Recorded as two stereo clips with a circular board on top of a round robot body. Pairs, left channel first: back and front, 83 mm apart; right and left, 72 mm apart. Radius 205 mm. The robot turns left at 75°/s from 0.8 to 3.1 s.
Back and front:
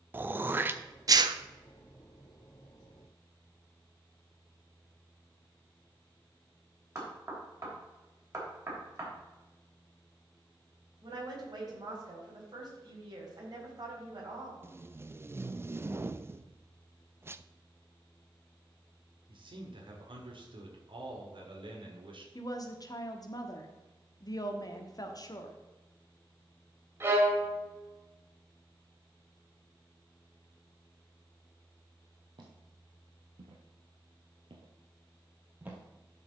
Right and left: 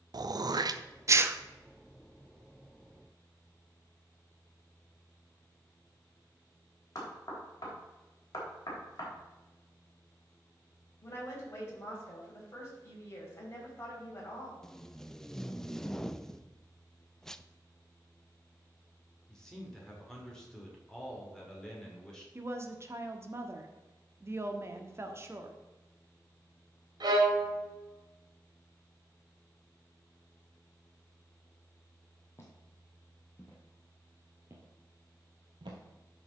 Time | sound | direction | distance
0.1 | throat clearing | 65° left | 0.6 m
7.0 | knocking | 50° right | 3.5 m
11.0 | a woman speaking | 35° right | 3.5 m
14.6 | tape being pulled | 15° right | 0.7 m
19.3 | a man speaking | 10° right | 1.9 m
22.4 | a woman speaking | 140° left | 1.4 m
27.0 | a violin | 65° left | 2 m
32.4 | footsteps | 35° right | 1.6 m